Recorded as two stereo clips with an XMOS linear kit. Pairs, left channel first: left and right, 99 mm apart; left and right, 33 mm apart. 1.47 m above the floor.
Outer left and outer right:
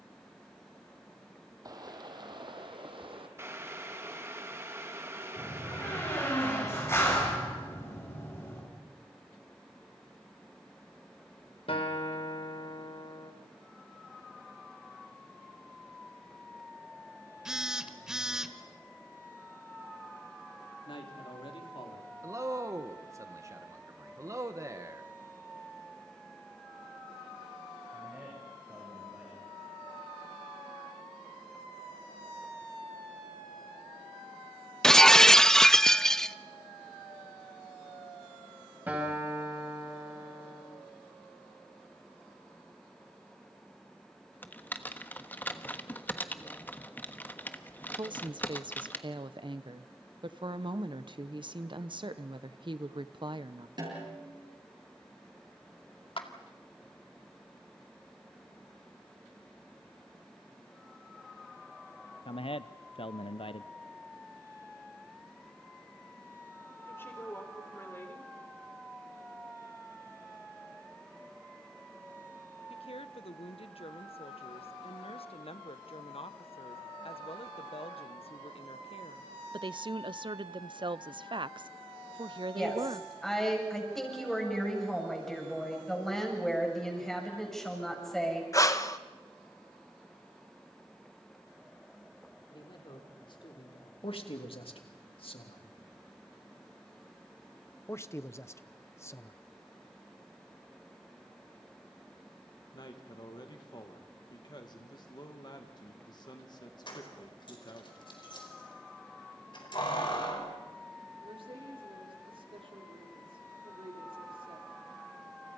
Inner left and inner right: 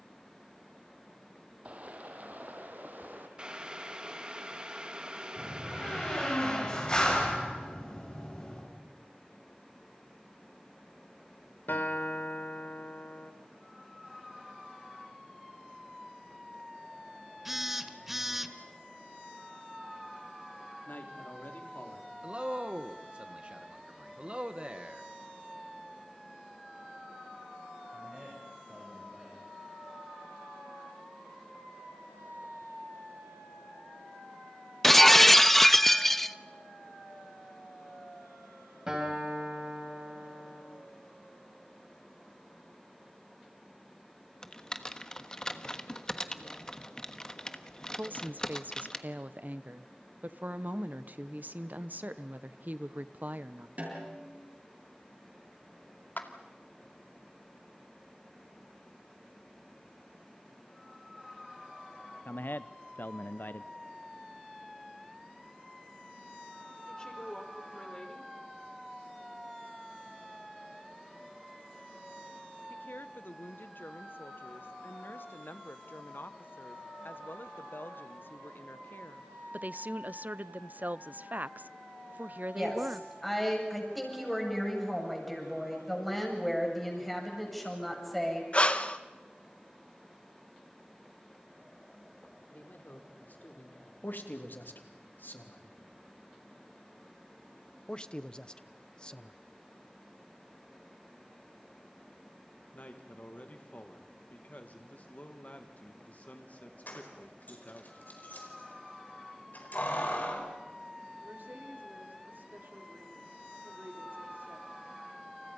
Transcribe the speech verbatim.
Night had already fallen. Hello! Suddenly shouted Montgomery. Hello there! Come in, Sullivan invited. Coulson's face was pale with anger, but for a moment or two he seemed uncertain whether he would reply or not. Come ahead, Feldman invited. Did she go up with my lady? He cared for the wounded German soldiers and nursed a number of German officers, as well as the Belgians who were in her care. But they soon asserted themselves as facts, for here they yes, were. Yes, I, I think you are nearing home, my dear boy, the land where the inhabitant shall not say... Vorsteelers Esther, Soma. Vorsteelers Esther, Soma. Night had already fallen, because in this low latitude the sun sets quickly without heat. Mercedes ordered a special agreement, agreement to the set.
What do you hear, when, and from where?
1.6 s footsteps: 40° right (ahead or behind), 2.5 m; by 3.3 s 60° right (ahead or behind), 3 m
3.4 s boiling: 25° right (ahead or behind), 2.0 m
5.4 s a door slam: 25° left (ahead or behind), 6.5 m
11.7 s a guitar: 75° left (ahead or behind), 3 m
17.4 s a phone buzzing: 5° right (ahead or behind), 1.4 m
20.9 s a man speaking: 60° left (ahead or behind), 4 m
22.2 s a man speaking: 30° right (ahead or behind), 1.6 m
27.9 s a man speaking: 20° right (ahead or behind), 8.5 m
34.8 s breaking glass: 5° left (ahead or behind), 0.8 m
38.9 s a guitar: 20° right (ahead or behind), 6.5 m
44.4 s typing on a keyboard: 20° left (ahead or behind), 1.2 m
48.0 s a woman speaking: 55° right (ahead or behind), 1.0 m
53.8 s a snare drum: 50° right (ahead or behind), 9 m
56.2 s a clap: 65° left (ahead or behind), 2 m
62.2 s a man speaking: 70° left (ahead or behind), 0.5 m
66.9 s a woman speaking: 25° left (ahead or behind), 4.5 m
72.7 s a woman speaking: 80° left, 1.3 m
79.5 s a woman speaking: 55° right (ahead or behind), 0.5 m
82.5 s a woman speaking: 5° left (ahead or behind), 7.5 m
88.5 s breathing: 35° left (ahead or behind), 1.2 m
92.5 s a man speaking: 55° left (ahead or behind), 4 m
94.0 s a man speaking: 70° left (ahead or behind), 3 m
97.9 s a man speaking: 25° left (ahead or behind), 0.7 m
102.7 s a man speaking: 45° left (ahead or behind), 2 m
106.9 s keys jangling: 55° left (ahead or behind), 4.5 m
111.2 s a woman speaking: 60° right (ahead or behind), 4.5 m